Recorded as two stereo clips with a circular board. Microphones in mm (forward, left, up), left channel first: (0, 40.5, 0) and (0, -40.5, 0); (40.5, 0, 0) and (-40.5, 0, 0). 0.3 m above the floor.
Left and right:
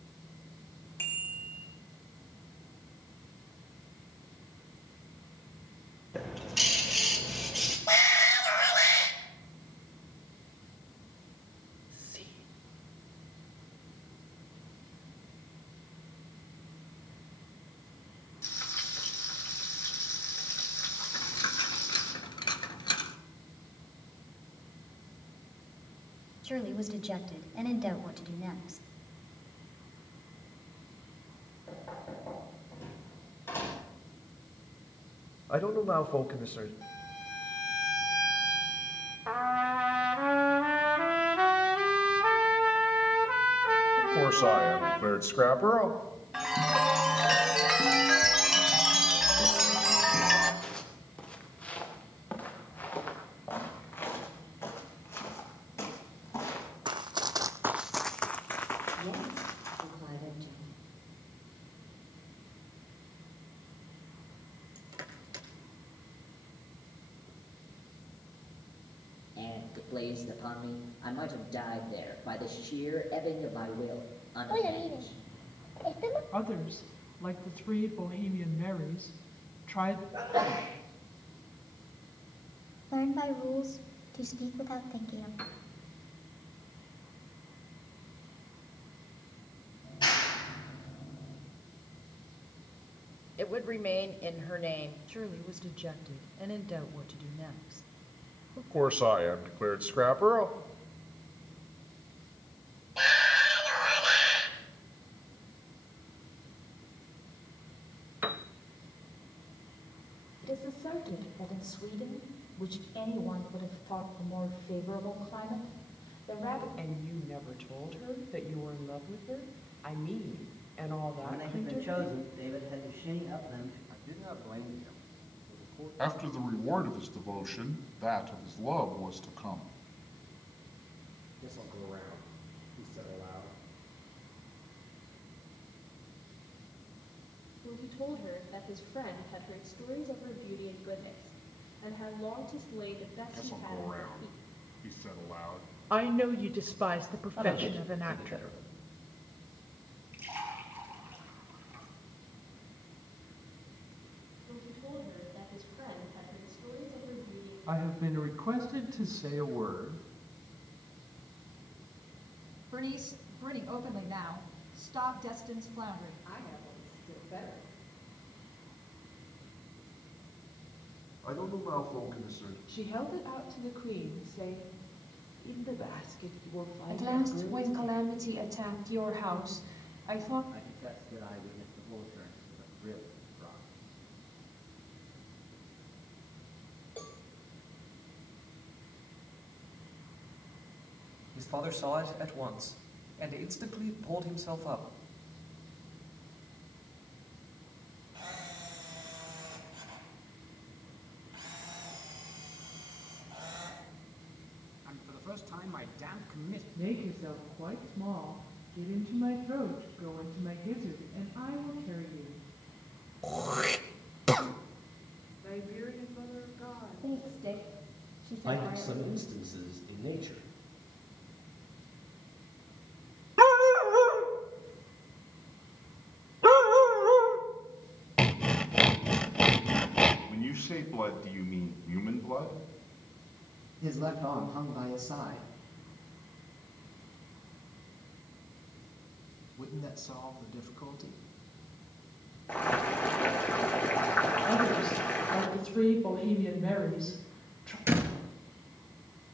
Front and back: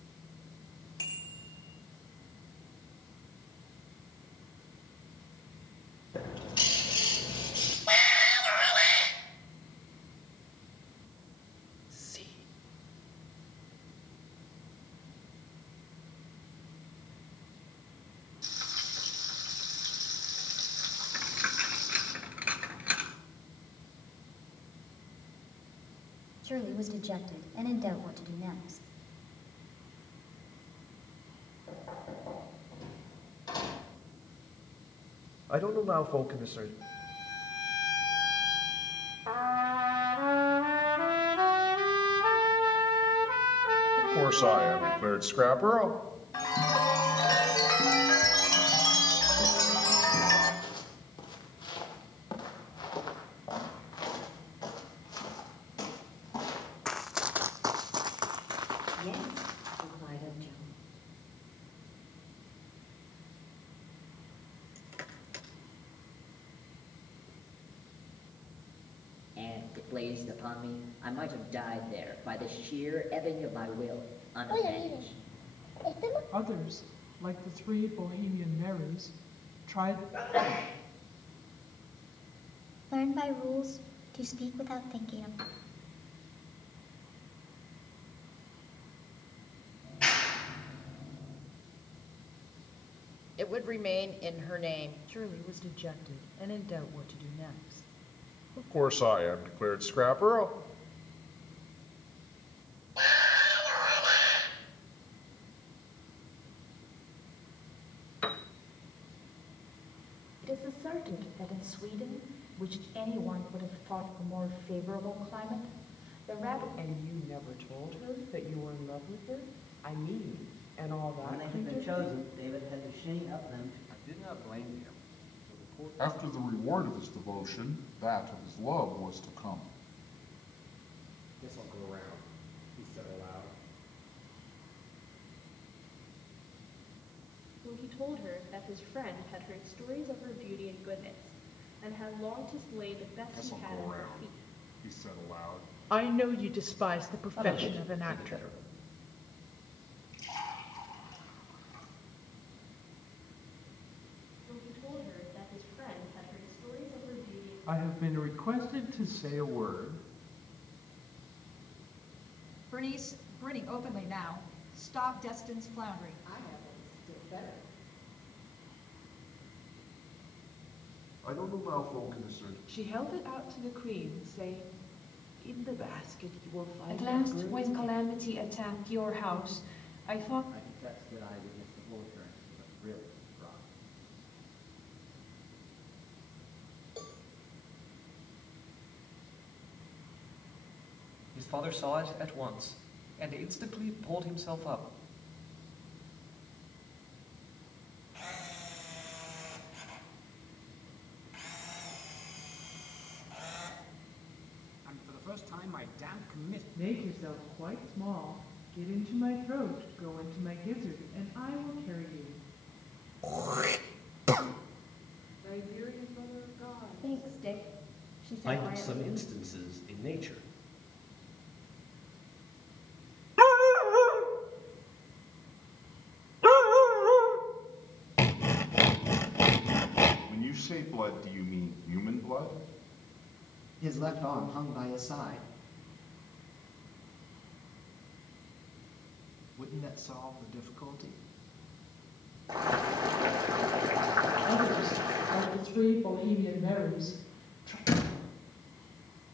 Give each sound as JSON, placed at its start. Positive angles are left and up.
{"t": 1.0, "sound": "a bicycle bell", "azimuth_deg": 30, "distance_m": 4.5}
{"t": 6.1, "sound": "a bird", "azimuth_deg": -5, "distance_m": 4.0}
{"t": 7.9, "sound": "a shout", "azimuth_deg": 65, "distance_m": 2.0}
{"t": 11.9, "sound": "whispering", "azimuth_deg": -85, "distance_m": 0.9}
{"t": 18.4, "sound": "frying", "azimuth_deg": 145, "distance_m": 3.5}
{"t": 21.1, "sound": "a dropped coin", "azimuth_deg": 110, "distance_m": 0.9}
{"t": 26.4, "sound": "a woman speaking", "azimuth_deg": -170, "distance_m": 2.0}
{"t": 31.7, "sound": "knocking", "azimuth_deg": 30, "distance_m": 9.5}
{"t": 35.5, "sound": "a man speaking", "azimuth_deg": 135, "distance_m": 1.0}
{"t": 36.8, "sound": "a violin", "azimuth_deg": 40, "distance_m": 3.0}
{"t": 39.3, "sound": "a trumpet", "azimuth_deg": -165, "distance_m": 2.0}
{"t": 44.0, "sound": "a man speaking", "azimuth_deg": 105, "distance_m": 1.3}
{"t": 46.3, "sound": "a chime", "azimuth_deg": -10, "distance_m": 1.9}
{"t": 50.6, "sound": "footsteps", "azimuth_deg": 10, "distance_m": 3.5}
{"t": 56.9, "sound": "running footsteps", "azimuth_deg": -80, "distance_m": 0.8}
{"t": 59.0, "sound": "a woman speaking", "azimuth_deg": -70, "distance_m": 7.5}
{"t": 64.8, "sound": "crushing", "azimuth_deg": -125, "distance_m": 3.0}
{"t": 69.4, "sound": "a man speaking", "azimuth_deg": 110, "distance_m": 4.5}
{"t": 74.5, "sound": "a child speaking", "azimuth_deg": 25, "distance_m": 0.8}
{"t": 76.3, "sound": "a woman speaking", "azimuth_deg": 155, "distance_m": 2.0}
{"t": 80.1, "sound": "a sneeze", "azimuth_deg": -70, "distance_m": 4.0}
{"t": 82.9, "sound": "a woman speaking", "azimuth_deg": 95, "distance_m": 2.0}
{"t": 85.4, "sound": "a piano", "azimuth_deg": 155, "distance_m": 3.0}
{"t": 89.8, "sound": "a clap", "azimuth_deg": 75, "distance_m": 4.5}
{"t": 93.4, "sound": "a woman speaking", "azimuth_deg": 80, "distance_m": 0.9}
{"t": 95.1, "sound": "a woman speaking", "azimuth_deg": -35, "distance_m": 0.9}
{"t": 98.6, "sound": "a man speaking", "azimuth_deg": -55, "distance_m": 0.9}
{"t": 103.0, "sound": "a shout", "azimuth_deg": -175, "distance_m": 1.9}
{"t": 108.2, "sound": "a piano", "azimuth_deg": -55, "distance_m": 0.7}
{"t": 110.4, "sound": "a woman speaking", "azimuth_deg": 105, "distance_m": 5.0}
{"t": 116.8, "sound": "a woman speaking", "azimuth_deg": 10, "distance_m": 1.4}
{"t": 121.2, "sound": "a man speaking", "azimuth_deg": -140, "distance_m": 3.0}
{"t": 123.9, "sound": "a man speaking", "azimuth_deg": -75, "distance_m": 2.5}
{"t": 126.0, "sound": "a man speaking", "azimuth_deg": -5, "distance_m": 1.7}
{"t": 131.4, "sound": "a man speaking", "azimuth_deg": -115, "distance_m": 5.0}
{"t": 137.6, "sound": "a woman speaking", "azimuth_deg": 110, "distance_m": 5.0}
{"t": 143.3, "sound": "a man speaking", "azimuth_deg": 30, "distance_m": 2.0}
{"t": 145.9, "sound": "a woman speaking", "azimuth_deg": -120, "distance_m": 0.9}
{"t": 147.4, "sound": "a man speaking", "azimuth_deg": -145, "distance_m": 2.0}
{"t": 150.1, "sound": "a splash", "azimuth_deg": -30, "distance_m": 5.0}
{"t": 154.5, "sound": "a woman speaking", "azimuth_deg": -70, "distance_m": 9.5}
{"t": 157.7, "sound": "a man speaking", "azimuth_deg": -125, "distance_m": 2.0}
{"t": 162.7, "sound": "a woman speaking", "azimuth_deg": -85, "distance_m": 2.5}
{"t": 166.2, "sound": "a woman speaking", "azimuth_deg": 30, "distance_m": 6.5}
{"t": 171.2, "sound": "a man speaking", "azimuth_deg": 50, "distance_m": 3.5}
{"t": 172.7, "sound": "a woman speaking", "azimuth_deg": 85, "distance_m": 3.5}
{"t": 176.9, "sound": "a woman speaking", "azimuth_deg": -70, "distance_m": 2.5}
{"t": 180.5, "sound": "a man speaking", "azimuth_deg": -135, "distance_m": 3.0}
{"t": 187.0, "sound": "a cowbell", "azimuth_deg": 155, "distance_m": 4.0}
{"t": 191.3, "sound": "a man speaking", "azimuth_deg": -120, "distance_m": 2.0}
{"t": 198.1, "sound": "a camera shutter", "azimuth_deg": -90, "distance_m": 6.5}
{"t": 204.8, "sound": "a man speaking", "azimuth_deg": -135, "distance_m": 2.5}
{"t": 206.8, "sound": "a woman speaking", "azimuth_deg": -105, "distance_m": 3.0}
{"t": 213.2, "sound": "throat clearing", "azimuth_deg": 175, "distance_m": 0.9}
{"t": 215.4, "sound": "a woman speaking", "azimuth_deg": 25, "distance_m": 5.0}
{"t": 217.0, "sound": "a woman speaking", "azimuth_deg": -80, "distance_m": 2.5}
{"t": 218.4, "sound": "a man speaking", "azimuth_deg": -90, "distance_m": 6.0}
{"t": 223.4, "sound": "a dog barking", "azimuth_deg": -130, "distance_m": 1.3}
{"t": 228.2, "sound": "sawing", "azimuth_deg": 15, "distance_m": 0.7}
{"t": 230.3, "sound": "a man speaking", "azimuth_deg": 35, "distance_m": 2.5}
{"t": 233.8, "sound": "a man speaking", "azimuth_deg": -100, "distance_m": 2.5}
{"t": 239.6, "sound": "a man speaking", "azimuth_deg": 65, "distance_m": 2.0}
{"t": 242.5, "sound": "boiling", "azimuth_deg": 155, "distance_m": 4.0}
{"t": 244.5, "sound": "a woman speaking", "azimuth_deg": 10, "distance_m": 10.0}
{"t": 247.9, "sound": "a door slam", "azimuth_deg": -35, "distance_m": 3.5}